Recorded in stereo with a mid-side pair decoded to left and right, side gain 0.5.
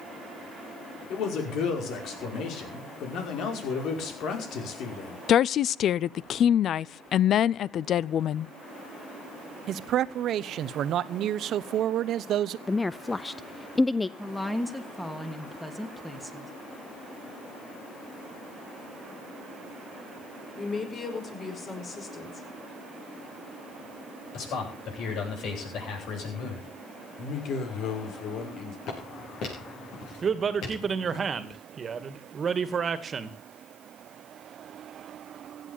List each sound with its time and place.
1.1 s a man speaking: 70° left, 5 m
5.3 s a woman speaking: 55° left, 0.6 m
9.7 s a man speaking: 60° right, 0.9 m
12.7 s a woman speaking: 20° left, 0.5 m
14.2 s a woman speaking: 5° left, 2.5 m
20.6 s a woman speaking: 40° left, 6 m
24.3 s a man speaking: 65° left, 9 m
27.2 s a man speaking: 60° left, 4.5 m
28.9 s footsteps: 60° left, 8.5 m
30.2 s a man speaking: 40° right, 2 m